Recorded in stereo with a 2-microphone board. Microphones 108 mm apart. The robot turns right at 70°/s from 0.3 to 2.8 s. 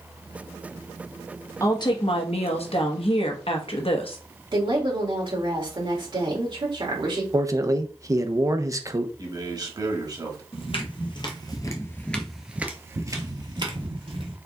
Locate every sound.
1.6 s a woman speaking: 30° left, 1.0 m; by 4.2 s 115° left, 1.0 m
4.5 s a woman speaking: 45° right (ahead or behind), 1.9 m
7.3 s a man speaking: 30° right (ahead or behind), 0.5 m
9.2 s a man speaking: 35° right (ahead or behind), 1.3 m
10.5 s footsteps: 60° left (ahead or behind), 1.6 m; by 14.4 s 60° right (ahead or behind), 1.8 m